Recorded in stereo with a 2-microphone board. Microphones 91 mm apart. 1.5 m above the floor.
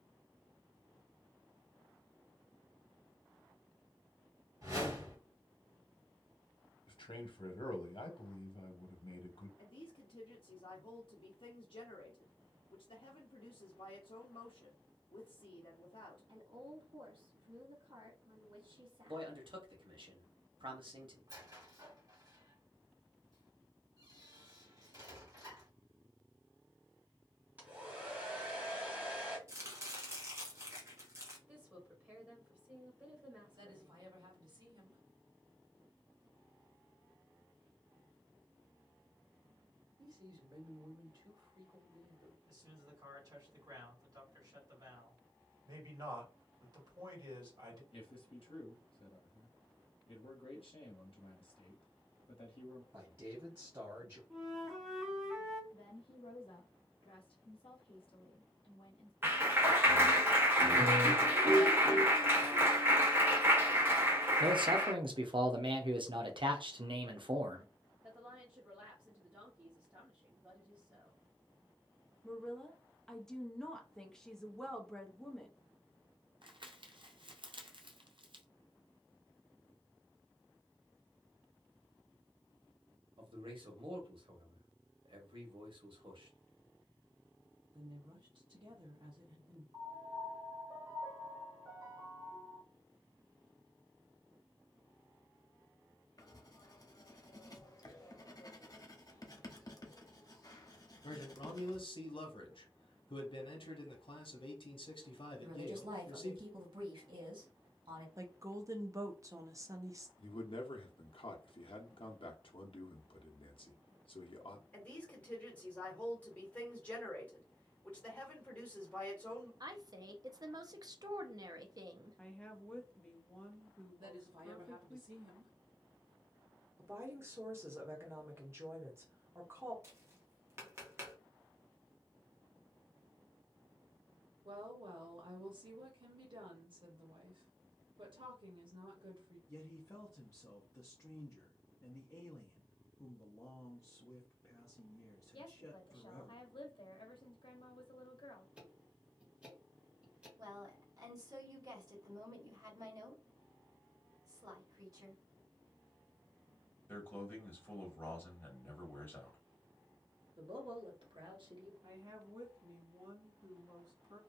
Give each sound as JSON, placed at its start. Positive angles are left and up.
{"t": 4.6, "sound": "a whoosh", "side_deg": -40, "distance_m": 2.0}
{"t": 6.9, "sound": "a man speaking", "side_deg": 70, "distance_m": 1.0}
{"t": 9.6, "sound": "a woman speaking", "side_deg": 65, "distance_m": 0.7}
{"t": 16.3, "sound": "a woman speaking", "side_deg": -60, "distance_m": 1.6}
{"t": 19.1, "sound": "a man speaking", "side_deg": -65, "distance_m": 1.0}
{"t": 21.3, "sound": "a squeak", "side_deg": -45, "distance_m": 1.4}
{"t": 27.6, "sound": "a hair dryer", "side_deg": -15, "distance_m": 1.4}
{"t": 29.5, "sound": "chopping", "side_deg": -30, "distance_m": 0.9}
{"t": 31.5, "sound": "a woman speaking", "side_deg": -20, "distance_m": 1.3}
{"t": 33.6, "sound": "a woman speaking", "side_deg": -55, "distance_m": 1.7}
{"t": 40.0, "sound": "a man speaking", "side_deg": -45, "distance_m": 1.6}
{"t": 42.5, "sound": "a man speaking", "side_deg": -55, "distance_m": 1.8}
{"t": 45.6, "sound": "a man speaking", "side_deg": -50, "distance_m": 1.7}
{"t": 47.9, "sound": "a man speaking", "side_deg": 80, "distance_m": 0.9}
{"t": 52.9, "sound": "a man speaking", "side_deg": -40, "distance_m": 0.8}
{"t": 54.3, "sound": "a flute", "side_deg": 0, "distance_m": 1.0}
{"t": 55.7, "sound": "a woman speaking", "side_deg": 80, "distance_m": 0.8}
{"t": 59.2, "sound": "a clap", "side_deg": -25, "distance_m": 1.0}
{"t": 64.4, "sound": "a man speaking", "side_deg": -65, "distance_m": 0.6}
{"t": 68.0, "sound": "a woman speaking", "side_deg": -25, "distance_m": 0.9}
{"t": 72.2, "sound": "a woman speaking", "side_deg": 5, "distance_m": 0.7}
{"t": 76.4, "sound": "crumpling", "side_deg": -65, "distance_m": 0.5}
{"t": 83.2, "sound": "a man speaking", "side_deg": -70, "distance_m": 1.1}
{"t": 87.7, "sound": "a woman speaking", "side_deg": -60, "distance_m": 1.0}
{"t": 89.7, "sound": "a piano", "side_deg": -50, "distance_m": 1.7}
{"t": 96.2, "sound": "writing", "side_deg": 40, "distance_m": 0.7}
{"t": 101.0, "sound": "a man speaking", "side_deg": 70, "distance_m": 1.0}
{"t": 105.4, "sound": "a woman speaking", "side_deg": -65, "distance_m": 1.4}
{"t": 108.2, "sound": "a woman speaking", "side_deg": -35, "distance_m": 0.6}
{"t": 110.2, "sound": "a man speaking", "side_deg": 75, "distance_m": 0.6}
{"t": 114.7, "sound": "a woman speaking", "side_deg": 15, "distance_m": 1.4}
{"t": 119.6, "sound": "a woman speaking", "side_deg": -45, "distance_m": 0.7}
{"t": 122.2, "sound": "a woman speaking", "side_deg": 15, "distance_m": 0.7}
{"t": 124.0, "sound": "a woman speaking", "side_deg": -50, "distance_m": 1.0}
{"t": 126.8, "sound": "a woman speaking", "side_deg": -30, "distance_m": 1.2}
{"t": 129.8, "sound": "tapping", "side_deg": -30, "distance_m": 0.9}
{"t": 134.4, "sound": "a woman speaking", "side_deg": -65, "distance_m": 0.8}
{"t": 139.5, "sound": "a man speaking", "side_deg": 35, "distance_m": 0.7}
{"t": 145.3, "sound": "a woman speaking", "side_deg": 65, "distance_m": 0.9}
{"t": 148.6, "sound": "ticking", "side_deg": -10, "distance_m": 1.3}
{"t": 150.4, "sound": "a woman speaking", "side_deg": -40, "distance_m": 1.5}
{"t": 156.9, "sound": "a man speaking", "side_deg": 25, "distance_m": 1.5}
{"t": 160.4, "sound": "a man speaking", "side_deg": -65, "distance_m": 1.4}
{"t": 161.8, "sound": "a woman speaking", "side_deg": -45, "distance_m": 1.9}